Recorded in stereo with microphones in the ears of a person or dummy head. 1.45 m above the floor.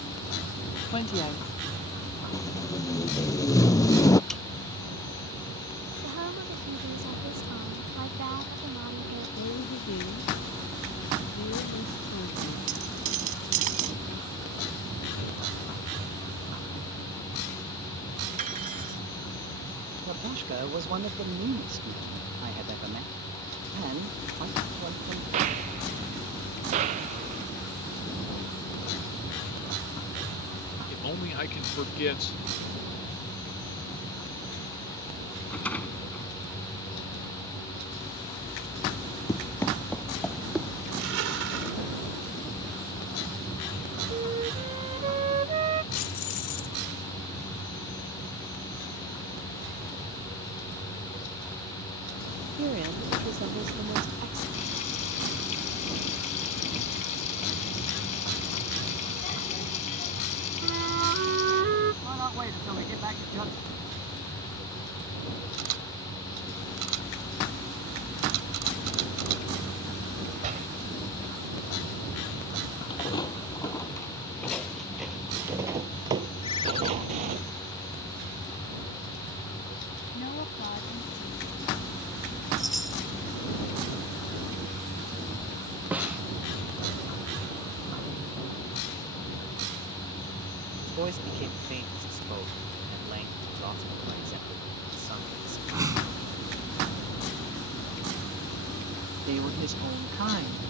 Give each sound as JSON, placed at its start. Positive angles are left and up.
{"t": 0.9, "sound": "a woman speaking", "side_deg": 35}
{"t": 2.3, "sound": "tape being pulled", "side_deg": 20}
{"t": 4.3, "sound": "a snare drum", "side_deg": 0}
{"t": 6.0, "sound": "a woman speaking", "side_deg": -85}
{"t": 9.4, "sound": "a woman speaking", "side_deg": 80}
{"t": 12.7, "sound": "a dropped coin", "side_deg": -40}
{"t": 18.4, "sound": "cutlery clinking", "side_deg": -45}
{"t": 20.1, "sound": "a man speaking", "side_deg": -55}
{"t": 25.3, "sound": "a gunshot", "side_deg": -45}
{"t": 30.9, "sound": "a man speaking", "side_deg": 55}
{"t": 35.5, "sound": "a rattle", "side_deg": 5}
{"t": 39.3, "sound": "running footsteps", "side_deg": 15}
{"t": 40.9, "sound": "crushing", "side_deg": -70}
{"t": 44.1, "sound": "a flute", "side_deg": -30}
{"t": 45.9, "sound": "keys jangling", "side_deg": 50}
{"t": 52.6, "sound": "a woman speaking", "side_deg": -45}
{"t": 54.5, "sound": "frying", "side_deg": 40}
{"t": 60.6, "sound": "a flute", "side_deg": -70}
{"t": 62.0, "sound": "a man speaking", "side_deg": -15}
{"t": 65.5, "sound": "a camera shutter", "side_deg": -80}
{"t": 70.4, "sound": "a door slam", "side_deg": -50}
{"t": 72.9, "sound": "footsteps", "side_deg": 30}
{"t": 76.4, "sound": "a ringtone", "side_deg": 30}
{"t": 80.1, "sound": "a woman speaking", "side_deg": 45}
{"t": 82.6, "sound": "a chime", "side_deg": -5}
{"t": 85.9, "sound": "a snare drum", "side_deg": -5}
{"t": 90.8, "sound": "a man speaking", "side_deg": -40}
{"t": 95.7, "sound": "a whoosh", "side_deg": -10}
{"t": 99.3, "sound": "a woman speaking", "side_deg": -80}